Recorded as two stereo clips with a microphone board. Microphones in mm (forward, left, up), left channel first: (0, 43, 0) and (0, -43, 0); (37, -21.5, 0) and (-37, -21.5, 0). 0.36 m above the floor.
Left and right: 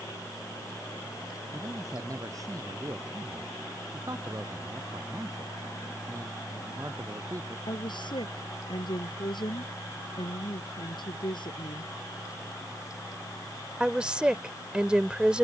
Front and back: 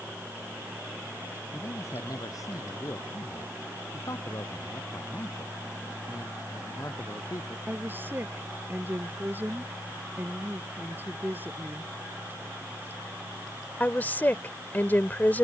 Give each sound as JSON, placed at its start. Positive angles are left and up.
{"t": 1.5, "sound": "a man speaking", "azimuth_deg": -40}
{"t": 7.7, "sound": "a woman speaking", "azimuth_deg": 115}
{"t": 13.8, "sound": "a woman speaking", "azimuth_deg": -25}